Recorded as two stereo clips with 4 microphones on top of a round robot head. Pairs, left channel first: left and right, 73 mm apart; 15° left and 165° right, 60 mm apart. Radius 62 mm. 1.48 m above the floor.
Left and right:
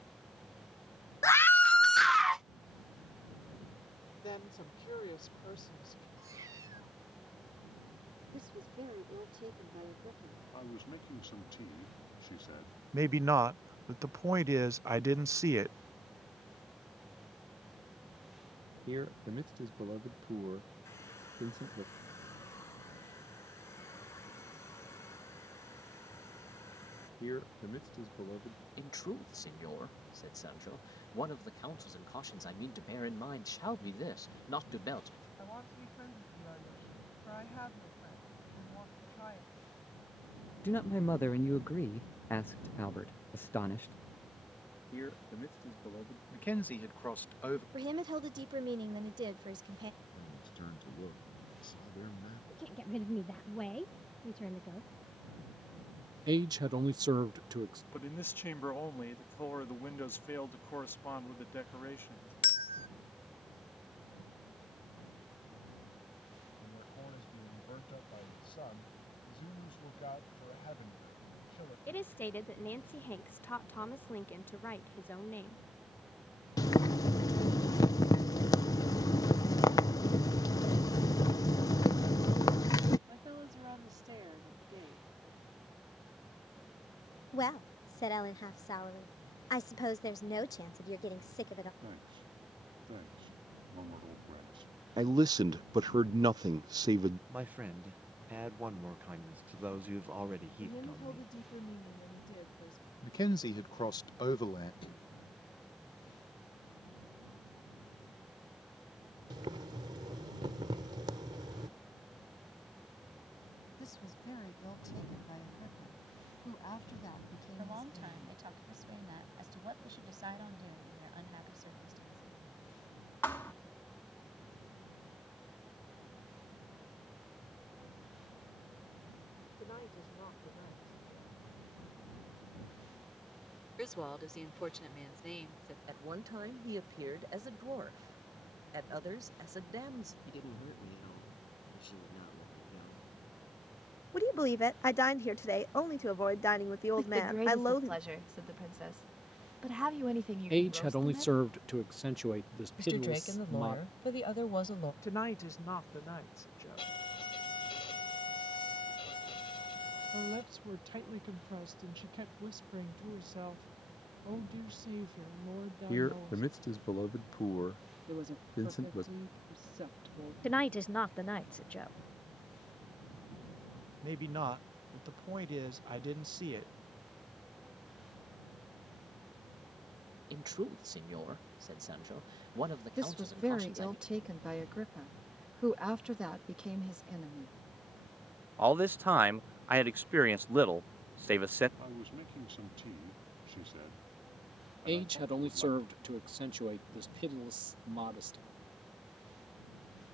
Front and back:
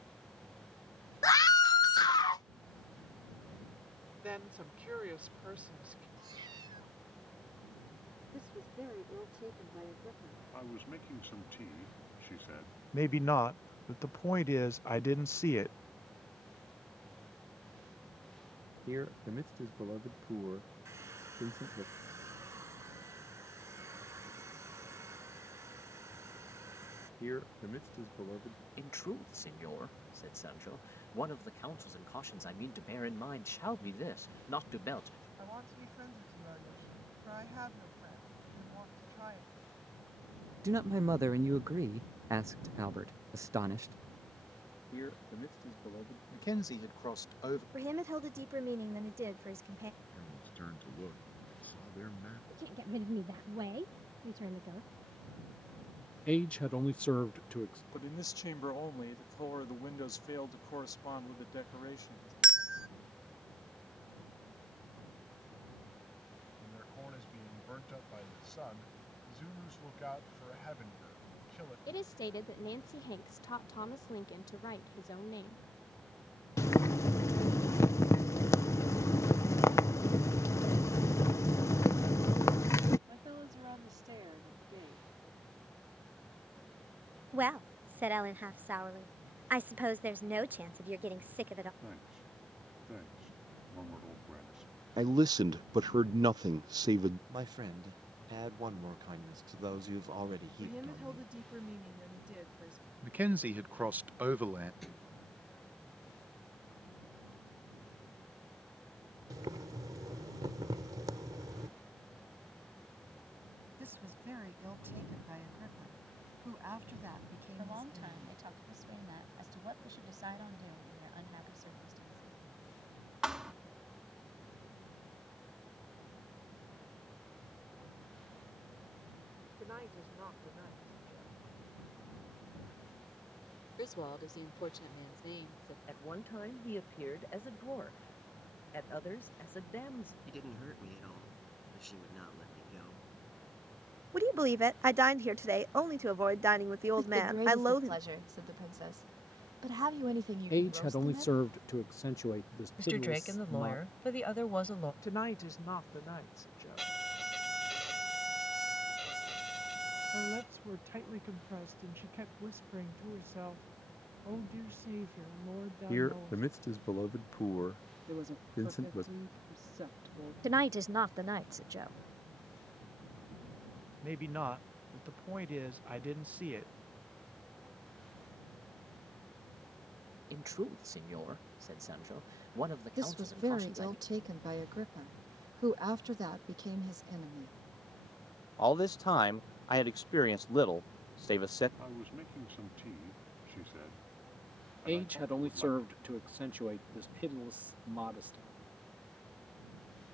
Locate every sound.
1.2 s a scream: 40° left; by 2.5 s 10° right
4.2 s a woman speaking: 125° left
6.2 s a cat meowing: 145° right
8.3 s a woman speaking: 90° right
10.5 s a man speaking: 70° left
12.9 s a man speaking: 40° right
18.9 s a man speaking: 115° right
20.9 s a hair dryer: 150° left
27.2 s a man speaking: 60° left
28.8 s a man speaking: 55° left
35.4 s a woman speaking: 160° left
40.6 s a man speaking: 155° left
44.9 s a man speaking: 40° left
46.3 s a man speaking: 25° left
47.7 s a woman speaking: 115° right
50.0 s a man speaking: 75° left
52.5 s a woman speaking: 170° left
56.3 s a man speaking: 60° right
57.9 s a man speaking: 30° left
62.4 s a bell: 120° left
66.6 s a man speaking: 95° left
71.9 s a woman speaking: 30° left
76.6 s boiling: 50° left
83.1 s a woman speaking: 135° right
87.3 s a woman speaking: 135° left
91.8 s a man speaking: 85° right
95.0 s a man speaking: 135° right
97.3 s a man speaking: 160° right
100.6 s a woman speaking: 120° left
103.0 s a man speaking: 130° left
104.8 s a thud: 100° left
109.3 s boiling: 130° right
113.8 s a woman speaking: 140° left
117.6 s a woman speaking: 130° right
123.2 s a thud: 125° left
129.6 s a woman speaking: 130° left
133.8 s a woman speaking: 10° left
135.9 s a woman speaking: 50° right
140.3 s a man speaking: 100° left
144.1 s a woman speaking: 150° left
147.0 s a woman speaking: 170° right
150.5 s a man speaking: 5° right
152.8 s a woman speaking: 80° left
155.0 s a woman speaking: 45° left
156.8 s a violin: 110° left
160.1 s a woman speaking: 110° right
165.9 s a man speaking: 55° left
168.1 s a woman speaking: 125° right
170.4 s a woman speaking: 165° left
174.0 s a man speaking: 100° right
180.3 s a man speaking: 125° right
183.0 s a woman speaking: 170° right
188.6 s a man speaking: 25° right
191.8 s a man speaking: 95° right
194.9 s a man speaking: 95° right